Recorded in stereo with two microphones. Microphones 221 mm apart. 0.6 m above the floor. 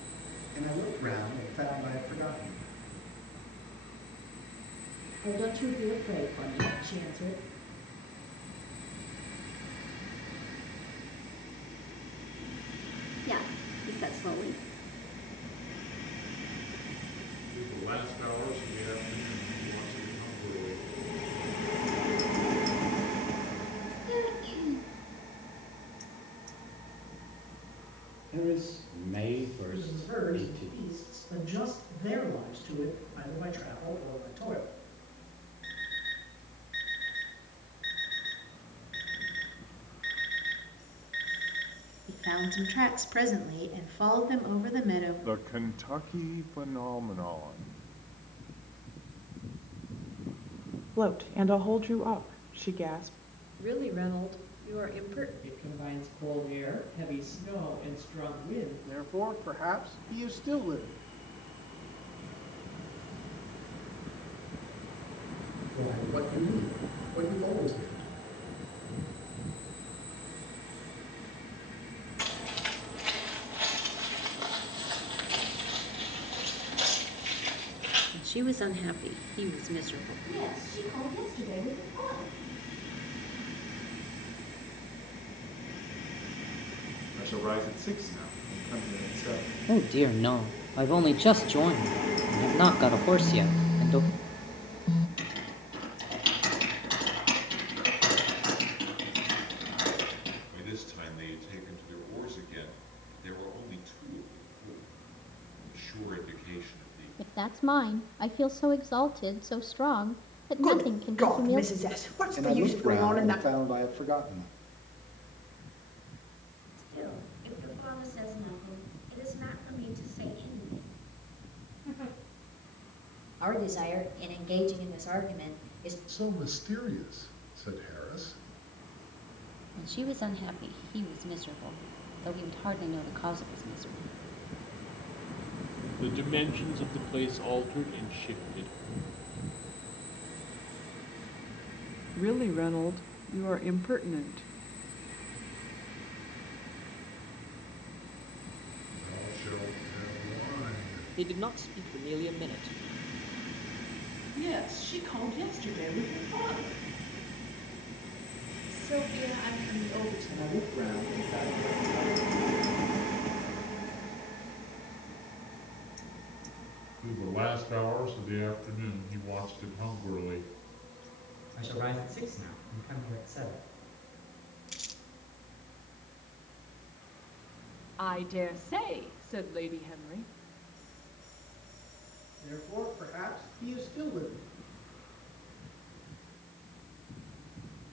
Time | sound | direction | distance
0.6 | a man speaking | 55° right (ahead or behind) | 4.5 m
5.2 | a woman speaking | 20° right (ahead or behind) | 5 m
6.6 | a thud | 75° right (ahead or behind) | 2 m
13.3 | a woman speaking | 50° left (ahead or behind) | 1.5 m
17.5 | a man speaking | 60° right (ahead or behind) | 5 m
24.1 | a child speaking | 85° right | 4 m
28.3 | a man speaking | 40° right (ahead or behind) | 2.0 m
29.7 | a man speaking | 55° right (ahead or behind) | 4.5 m
35.6 | an alarm clock | centre (ahead or behind) | 5.5 m
42.1 | a woman speaking | 60° right (ahead or behind) | 1.6 m
45.2 | a man speaking | 15° right (ahead or behind) | 0.6 m
51.0 | a woman speaking | 10° right (ahead or behind) | 0.8 m
53.6 | a woman speaking | 55° right (ahead or behind) | 2 m
55.4 | a woman speaking | 25° right (ahead or behind) | 9.5 m
58.9 | a man speaking | 20° right (ahead or behind) | 1.3 m
65.7 | a man speaking | 65° right (ahead or behind) | 3.5 m
72.2 | footsteps | 15° left (ahead or behind) | 1.9 m
78.1 | a woman speaking | 60° right (ahead or behind) | 1.0 m
80.2 | a woman speaking | 10° right (ahead or behind) | 5.5 m
87.2 | a man speaking | 5° right (ahead or behind) | 6 m
89.7 | a man speaking | 25° left (ahead or behind) | 0.6 m
93.0 | a phone buzzing | 20° left (ahead or behind) | 0.6 m
95.2 | writing | 20° right (ahead or behind) | 7 m
100.5 | a man speaking | 55° right (ahead or behind) | 3.5 m
107.2 | a woman speaking | 20° left (ahead or behind) | 0.6 m
110.6 | a woman speaking | centre (ahead or behind) | 2.5 m
112.4 | a man speaking | 30° right (ahead or behind) | 1.6 m
116.8 | a woman speaking | 75° right (ahead or behind) | 3.5 m
121.8 | a giggle | centre (ahead or behind) | 7.5 m
123.4 | a woman speaking | 40° right (ahead or behind) | 3 m
126.1 | a man speaking | 75° right (ahead or behind) | 2.5 m
129.8 | a woman speaking | 25° right (ahead or behind) | 1.0 m
136.0 | a man speaking | 25° left (ahead or behind) | 1.1 m
142.2 | a woman speaking | 10° left (ahead or behind) | 0.6 m
149.0 | a man speaking | 65° right (ahead or behind) | 5 m
151.2 | a man speaking | 25° right (ahead or behind) | 0.7 m
154.3 | a woman speaking | 30° right (ahead or behind) | 5.5 m
158.7 | a woman speaking | 45° right (ahead or behind) | 2 m
160.3 | a man speaking | 20° right (ahead or behind) | 9.5 m
167.0 | a man speaking | 50° right (ahead or behind) | 3.5 m
171.6 | a man speaking | 60° right (ahead or behind) | 3.5 m
174.7 | crumpling | centre (ahead or behind) | 1.6 m
178.0 | a woman speaking | 5° left (ahead or behind) | 0.9 m
182.4 | a man speaking | 5° left (ahead or behind) | 9.5 m